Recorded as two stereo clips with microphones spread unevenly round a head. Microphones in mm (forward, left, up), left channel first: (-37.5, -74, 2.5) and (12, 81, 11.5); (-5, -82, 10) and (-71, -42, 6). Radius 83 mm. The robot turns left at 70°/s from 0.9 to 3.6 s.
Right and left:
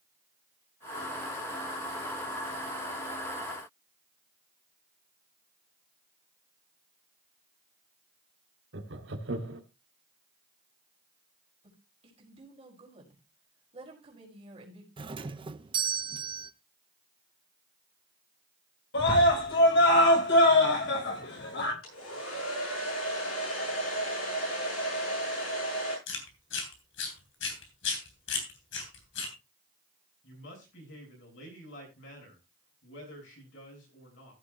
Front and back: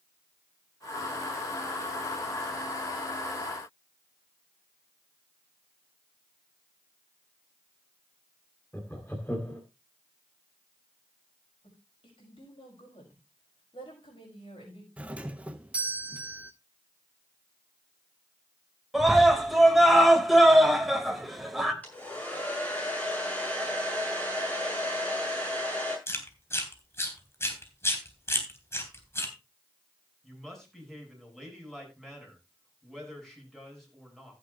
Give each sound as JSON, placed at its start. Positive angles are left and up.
{"t": 8.7, "sound": "laughter", "azimuth_deg": 50, "distance_m": 2.0}
{"t": 11.6, "sound": "a woman speaking", "azimuth_deg": 15, "distance_m": 5.0}
{"t": 15.0, "sound": "a doorbell", "azimuth_deg": 100, "distance_m": 0.8}
{"t": 18.9, "sound": "a scream", "azimuth_deg": -120, "distance_m": 4.0}
{"t": 21.8, "sound": "a hair dryer", "azimuth_deg": -100, "distance_m": 7.0}
{"t": 26.1, "sound": "chewing", "azimuth_deg": -85, "distance_m": 3.0}
{"t": 30.2, "sound": "a woman speaking", "azimuth_deg": -115, "distance_m": 9.5}